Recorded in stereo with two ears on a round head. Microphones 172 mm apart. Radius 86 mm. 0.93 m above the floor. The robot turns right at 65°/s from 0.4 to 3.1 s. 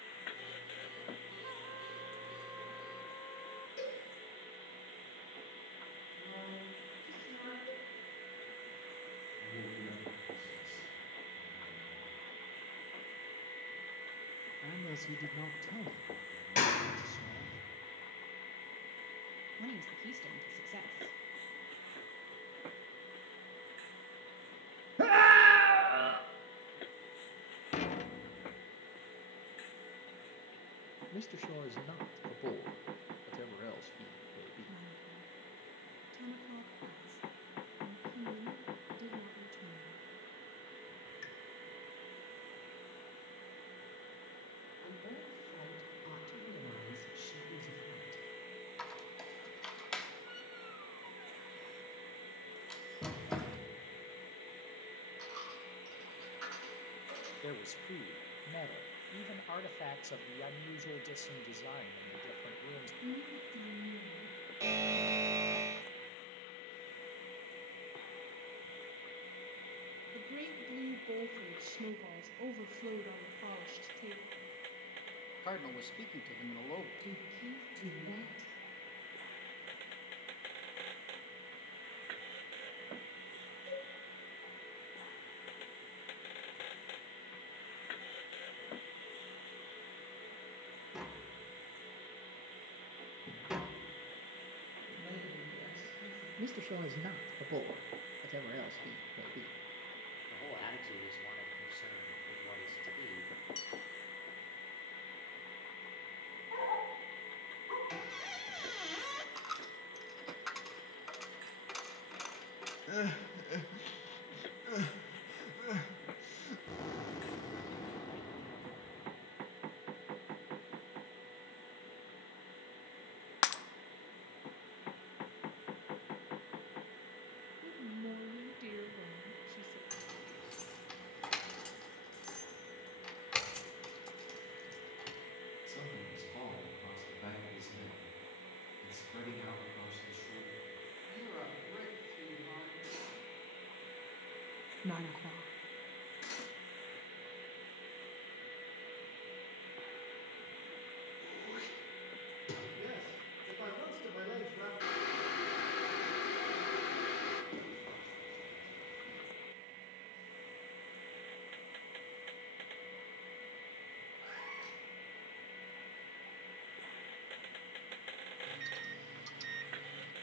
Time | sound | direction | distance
1.4 | a trumpet | 90° right | 1.0 m
3.8 | a cowbell | 60° left (ahead or behind) | 5.5 m
6.2 | a woman speaking | 50° right (ahead or behind) | 8.5 m
7.7 | a cowbell | 40° left (ahead or behind) | 3.5 m
9.4 | a man speaking | 15° left (ahead or behind) | 8.5 m
14.6 | a man speaking | 20° left (ahead or behind) | 0.8 m
16.6 | a clap | 45° left (ahead or behind) | 3 m
19.6 | a woman speaking | 35° right (ahead or behind) | 0.6 m
25.0 | a scream | 65° right (ahead or behind) | 0.8 m
27.7 | dishes clattering | 35° left (ahead or behind) | 0.5 m
31.1 | a man speaking | 35° left (ahead or behind) | 0.8 m
34.7 | a woman speaking | 55° right (ahead or behind) | 1.1 m
41.2 | a pop | 75° left (ahead or behind) | 1.7 m
44.8 | a woman speaking | 60° left (ahead or behind) | 3.5 m
48.8 | a squeak | 5° left (ahead or behind) | 1.4 m
55.2 | a dropped coin | 80° right | 5.5 m
57.4 | a man speaking | 35° left (ahead or behind) | 0.6 m
63.0 | a woman speaking | 70° right (ahead or behind) | 8 m
64.6 | a buzzer | 15° right (ahead or behind) | 0.5 m
70.1 | a woman speaking | 45° right (ahead or behind) | 1.3 m
75.4 | a man speaking | 25° left (ahead or behind) | 1.1 m
77.0 | a woman speaking | 85° right | 4 m
83.7 | a cowbell | 85° right | 4.5 m
90.9 | tapping | 5° right (ahead or behind) | 1.1 m
94.9 | a woman speaking | 10° right (ahead or behind) | 5.5 m
96.4 | a man speaking | 40° right (ahead or behind) | 0.8 m
100.3 | a man speaking | 25° left (ahead or behind) | 1.9 m
103.6 | a bell | 30° left (ahead or behind) | 1.9 m
106.5 | a dog barking | 85° left | 3.5 m
107.9 | a squeak | centre (ahead or behind) | 1.6 m
109.3 | a dropped coin | centre (ahead or behind) | 1.2 m
112.9 | crying | 35° left (ahead or behind) | 0.9 m
116.7 | an explosion | 20° left (ahead or behind) | 1.4 m
123.4 | breaking glass | 60° left (ahead or behind) | 0.5 m
127.6 | a woman speaking | 45° right (ahead or behind) | 0.8 m
129.9 | keys jangling | 5° left (ahead or behind) | 1.9 m
135.7 | a man speaking | 35° left (ahead or behind) | 7.5 m
141.1 | a woman speaking | 5° right (ahead or behind) | 10 m
142.8 | cutlery clinking | 35° right (ahead or behind) | 7.5 m
144.8 | a woman speaking | 10° right (ahead or behind) | 0.7 m
146.2 | cutlery clinking | 55° left (ahead or behind) | 0.8 m
151.2 | throat clearing | 65° left (ahead or behind) | 4 m
152.8 | a man speaking | 70° right (ahead or behind) | 4.5 m
154.8 | boiling | 55° left (ahead or behind) | 1.8 m
157.5 | running footsteps | 25° left (ahead or behind) | 9 m
164.2 | a cat meowing | 85° right | 4 m
168.4 | a microwave | 60° right (ahead or behind) | 0.5 m